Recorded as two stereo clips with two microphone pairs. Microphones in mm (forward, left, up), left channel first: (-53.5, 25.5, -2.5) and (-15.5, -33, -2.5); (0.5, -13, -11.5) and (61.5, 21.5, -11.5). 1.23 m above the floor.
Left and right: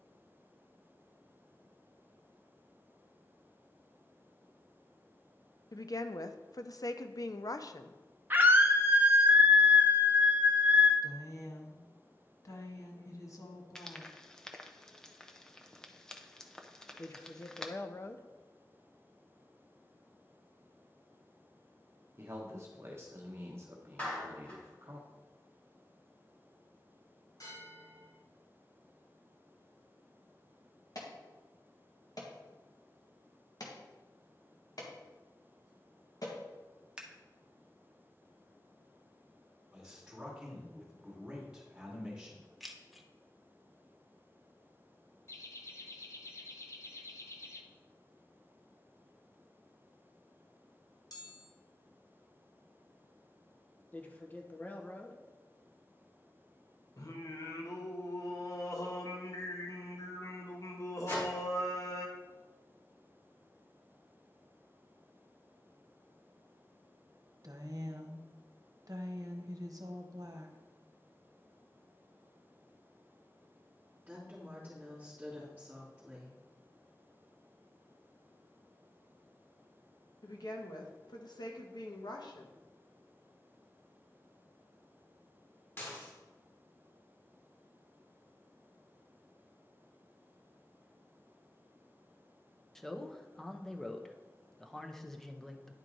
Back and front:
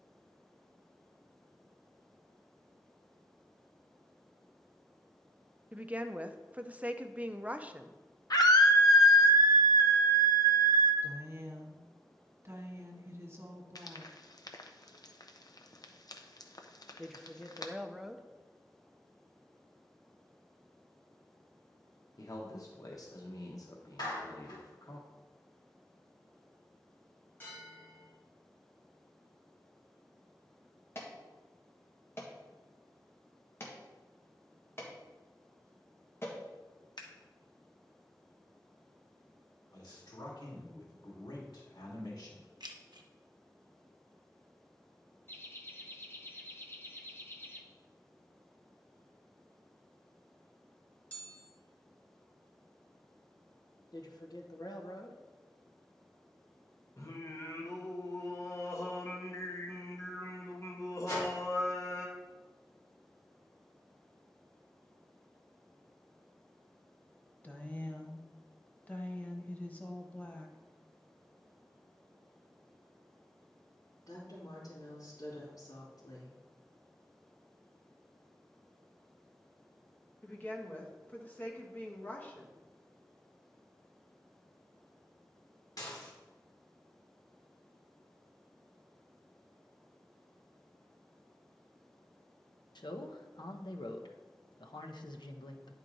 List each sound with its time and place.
5.7 s a woman speaking: 95° left, 0.5 m
8.3 s a scream: 120° right, 0.8 m
11.0 s a woman speaking: 85° left, 1.3 m
13.8 s frying: 155° right, 0.6 m
17.0 s a man speaking: 110° left, 0.5 m
22.2 s a man speaking: 110° right, 0.9 m
24.0 s a clap: 170° right, 2.5 m
27.4 s a bell: 150° left, 4 m
30.9 s an alarm: 155° left, 1.6 m
37.0 s scissors: 135° right, 1.1 m
39.7 s a man speaking: 135° right, 2.5 m
42.6 s keys jangling: 35° left, 0.8 m
45.3 s laughter: 160° left, 1.0 m
51.1 s a chime: 140° left, 2 m
53.9 s a man speaking: 170° right, 1.0 m
57.0 s singing: 165° left, 1.1 m
61.1 s a whoosh: 170° left, 3 m
67.4 s a woman speaking: 80° right, 1.1 m
74.1 s a woman speaking: 130° right, 3 m
80.2 s a woman speaking: 145° left, 1.3 m
85.8 s dishes clattering: straight behind, 2.5 m
92.8 s a man speaking: 155° right, 0.8 m